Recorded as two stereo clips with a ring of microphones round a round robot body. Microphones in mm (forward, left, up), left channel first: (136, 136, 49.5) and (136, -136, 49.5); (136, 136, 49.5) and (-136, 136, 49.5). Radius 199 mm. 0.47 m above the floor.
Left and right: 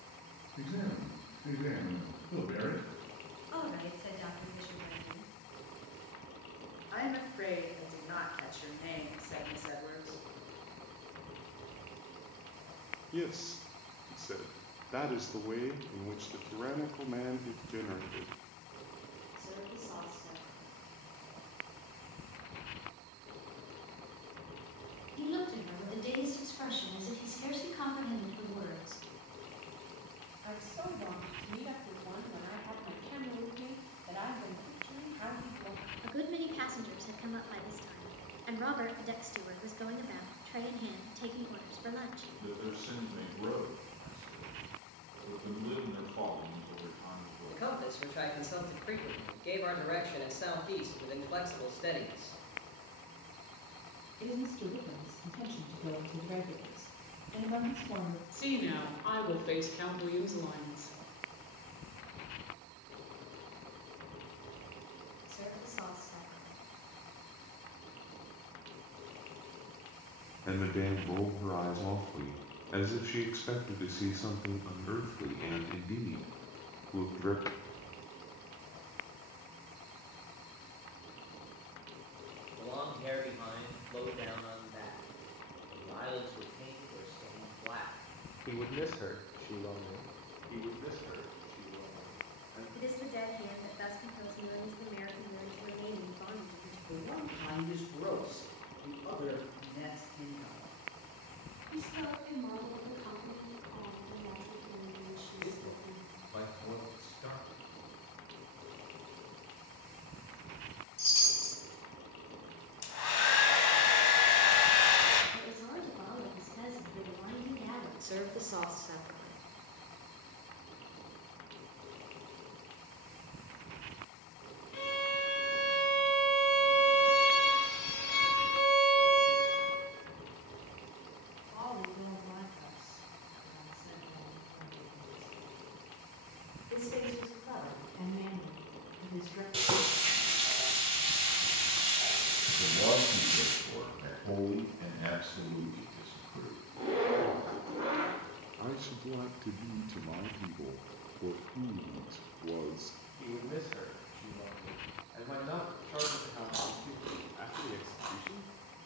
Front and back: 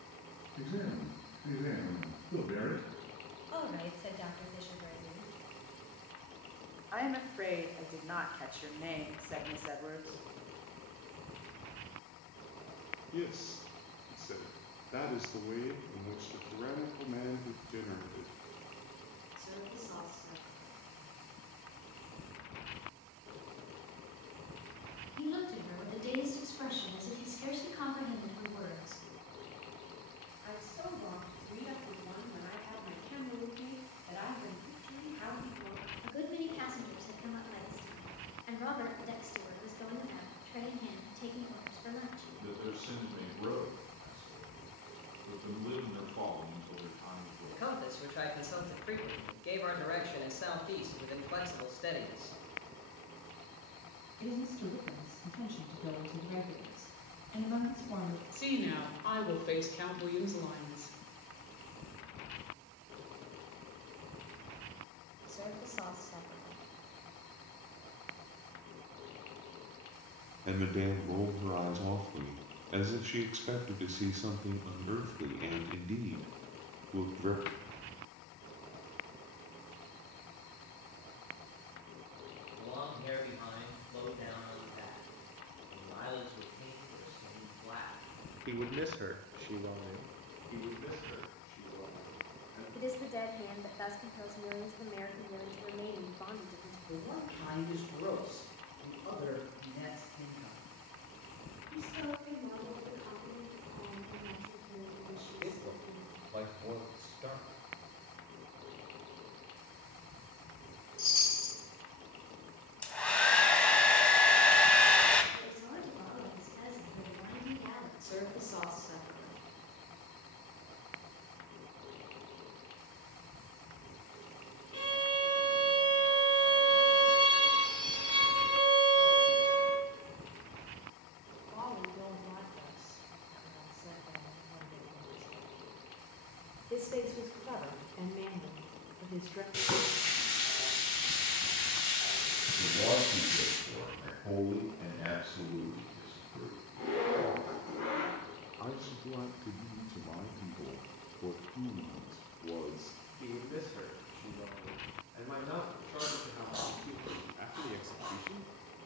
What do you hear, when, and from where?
0.6 s a man speaking: 40° left, 4 m
3.5 s a woman speaking: 65° left, 3 m
6.9 s a woman speaking: 100° left, 1.6 m
13.1 s a man speaking: straight ahead, 0.9 m
19.4 s a woman speaking: 165° right, 2 m
25.2 s a woman speaking: 15° left, 5.5 m
30.4 s a woman speaking: 20° right, 3.5 m
36.0 s a woman speaking: 55° right, 1.3 m
42.4 s a man speaking: 140° right, 1.6 m
47.5 s a man speaking: 40° left, 1.8 m
54.2 s a woman speaking: 25° left, 4 m
58.3 s a woman speaking: 50° left, 2.5 m
65.3 s a woman speaking: 75° left, 2 m
70.5 s a man speaking: 160° left, 1.0 m
77.5 s a cupboard door: 10° left, 0.6 m
82.6 s a man speaking: straight ahead, 2.5 m
88.5 s a man speaking: 165° left, 0.8 m
90.5 s a man speaking: 15° left, 4.5 m
92.8 s a woman speaking: 75° left, 1.5 m
96.9 s a man speaking: 45° left, 2.5 m
101.7 s a woman speaking: 110° right, 1.8 m
105.4 s a man speaking: 120° left, 2 m
111.0 s a chime: 20° left, 5 m
112.8 s a hair dryer: 85° left, 1.1 m
115.3 s a woman speaking: 20° left, 4.5 m
118.0 s a woman speaking: 50° right, 1.6 m
124.7 s a violin: 105° left, 1.9 m
131.5 s a woman speaking: 75° left, 2 m
136.7 s a woman speaking: 85° left, 2.0 m
139.5 s frying: 20° right, 3.5 m
142.6 s a man speaking: 90° right, 2.5 m
146.7 s a zipper: 15° right, 3.5 m
148.6 s a man speaking: 70° right, 0.8 m
153.2 s a man speaking: 5° left, 3 m
155.9 s chewing: 105° right, 1.4 m
157.3 s a man speaking: 170° left, 0.8 m